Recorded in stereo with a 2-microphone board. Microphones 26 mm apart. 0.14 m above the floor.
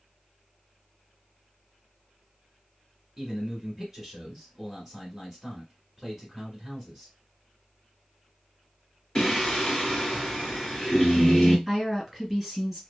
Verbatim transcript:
Even the moving picture shows, all outside lights dark, played to crowded houses. Higher up could be seen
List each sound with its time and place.
3.2 s a man speaking: 5° right (ahead or behind), 1.1 m
9.2 s singing: 25° left (ahead or behind), 1.8 m
11.7 s a woman speaking: 5° left (ahead or behind), 1.6 m